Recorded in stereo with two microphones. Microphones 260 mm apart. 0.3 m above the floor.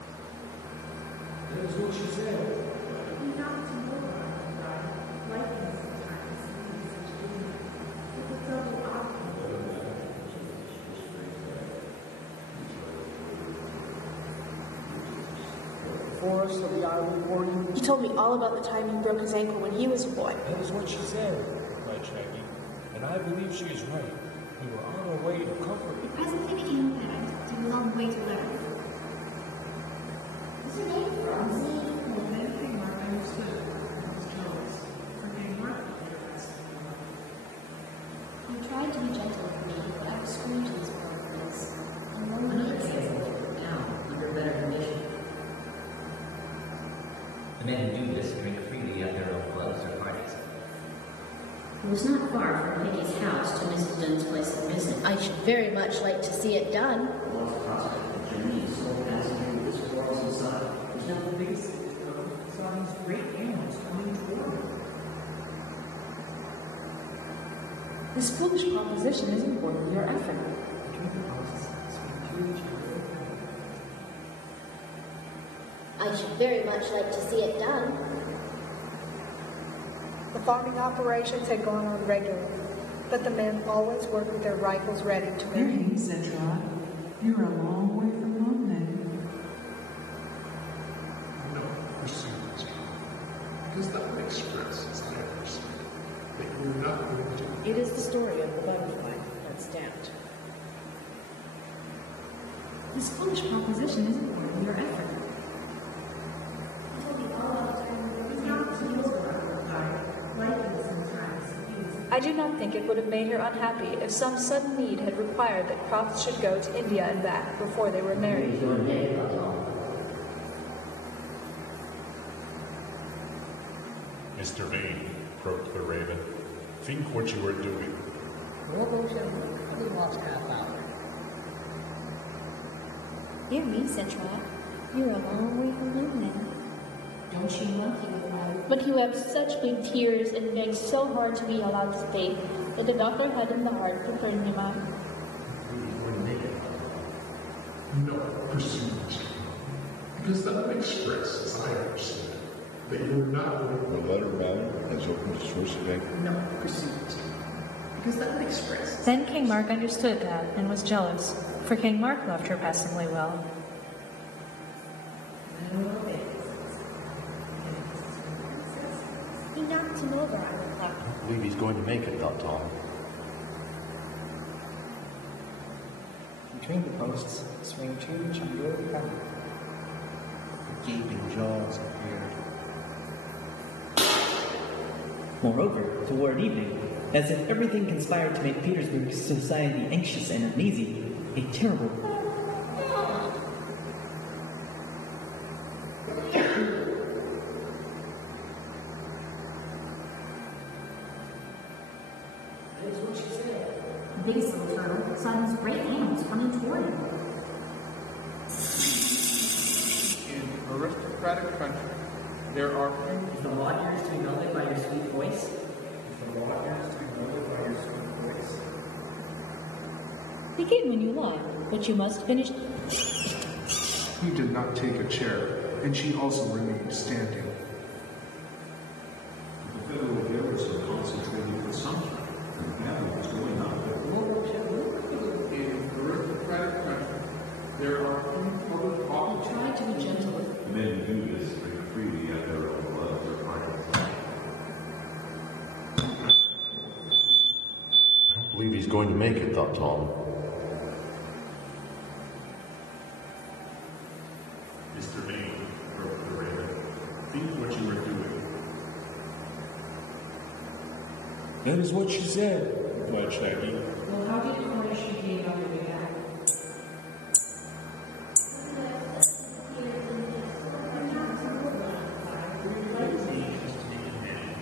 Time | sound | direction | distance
1.5 | a man speaking | 45° left (ahead or behind) | 6 m
3.2 | a woman speaking | 5° right (ahead or behind) | 6 m
9.2 | a man speaking | 55° left (ahead or behind) | 5 m
16.1 | a man speaking | 15° right (ahead or behind) | 1.0 m
17.8 | a woman speaking | 20° right (ahead or behind) | 1.0 m
20.4 | a man speaking | 25° right (ahead or behind) | 1.3 m
26.0 | a woman speaking | 55° right (ahead or behind) | 2.5 m
30.6 | a woman speaking | 75° left (ahead or behind) | 5 m
32.3 | a woman speaking | 75° left (ahead or behind) | 3 m
38.5 | a woman speaking | 20° right (ahead or behind) | 1.7 m
42.5 | a man speaking | 65° left (ahead or behind) | 4.5 m
47.6 | a man speaking | 45° left (ahead or behind) | 2.5 m
51.8 | a woman speaking | centre (ahead or behind) | 5.5 m
55.0 | a woman speaking | 40° left (ahead or behind) | 1.2 m
57.2 | a man speaking | 10° left (ahead or behind) | 5 m
61.2 | a woman speaking | 45° left (ahead or behind) | 5.5 m
68.2 | a woman speaking | 15° right (ahead or behind) | 1.4 m
70.8 | a man speaking | 30° right (ahead or behind) | 4 m
76.0 | a woman speaking | 20° right (ahead or behind) | 1.1 m
80.3 | a woman speaking | 5° left (ahead or behind) | 1.2 m
85.5 | a woman speaking | 5° right (ahead or behind) | 3 m
91.4 | a man speaking | 40° right (ahead or behind) | 2 m
97.6 | a woman speaking | 35° left (ahead or behind) | 1.3 m
103.0 | a woman speaking | 55° left (ahead or behind) | 2.5 m
106.9 | a woman speaking | 60° left (ahead or behind) | 5.5 m
108.3 | a woman speaking | 55° left (ahead or behind) | 6 m
112.1 | a woman speaking | 5° right (ahead or behind) | 0.9 m
118.1 | a man speaking | 75° left (ahead or behind) | 6.5 m
124.4 | a man speaking | 25° left (ahead or behind) | 1.5 m
128.7 | a man speaking | 40° right (ahead or behind) | 1.1 m
133.5 | a woman speaking | 25° left (ahead or behind) | 1.0 m
137.3 | a woman speaking | 30° left (ahead or behind) | 3 m
138.7 | a woman speaking | 20° left (ahead or behind) | 1.1 m
145.4 | a man speaking | 40° right (ahead or behind) | 2 m
147.9 | a man speaking | 35° right (ahead or behind) | 2.5 m
153.9 | a man speaking | 35° left (ahead or behind) | 1.1 m
156.1 | a man speaking | 75° left (ahead or behind) | 4 m
159.1 | a woman speaking | 5° right (ahead or behind) | 1.2 m
165.5 | a woman speaking | 10° left (ahead or behind) | 5 m
169.6 | a woman speaking | 30° left (ahead or behind) | 1.0 m
171.0 | a man speaking | 30° left (ahead or behind) | 1.1 m
176.5 | a man speaking | 20° left (ahead or behind) | 1.7 m
180.7 | a man speaking | 5° right (ahead or behind) | 1.3 m
184.0 | a gunshot | 25° right (ahead or behind) | 3.5 m
185.4 | a man speaking | 30° left (ahead or behind) | 1.0 m
192.0 | a squeak | 25° left (ahead or behind) | 1.2 m
196.1 | a sneeze | 35° left (ahead or behind) | 2 m
202.8 | a man speaking | 30° right (ahead or behind) | 4.5 m
204.2 | a woman speaking | 10° left (ahead or behind) | 3.5 m
208.5 | a running tap | 50° right (ahead or behind) | 1.1 m
210.2 | a man speaking | centre (ahead or behind) | 1.4 m
213.3 | a man speaking | 60° left (ahead or behind) | 4 m
216.1 | a man speaking | 40° right (ahead or behind) | 4 m
220.6 | a woman speaking | 25° left (ahead or behind) | 0.9 m
222.6 | a squeak | 25° left (ahead or behind) | 1.3 m
224.2 | a man speaking | 5° left (ahead or behind) | 2.5 m
229.6 | a man speaking | 10° right (ahead or behind) | 3 m
234.0 | a man speaking | 50° left (ahead or behind) | 2.5 m
235.5 | a man speaking | 75° left (ahead or behind) | 4.5 m
239.3 | a woman speaking | 60° left (ahead or behind) | 3.5 m
240.7 | a man speaking | 10° right (ahead or behind) | 2.5 m
243.9 | a gunshot | 55° right (ahead or behind) | 1.2 m
246.0 | a fire alarm | 15° left (ahead or behind) | 2.5 m
248.3 | a man speaking | 30° left (ahead or behind) | 1.3 m
254.9 | a man speaking | 70° left (ahead or behind) | 3 m
261.6 | a man speaking | 30° left (ahead or behind) | 1.4 m
264.1 | a woman speaking | 75° left (ahead or behind) | 5.5 m
266.5 | hammering | 20° left (ahead or behind) | 1.5 m
268.5 | a woman speaking | 60° left (ahead or behind) | 5.5 m
270.9 | a woman speaking | 75° left (ahead or behind) | 5.5 m
272.6 | a man speaking | 50° right (ahead or behind) | 6 m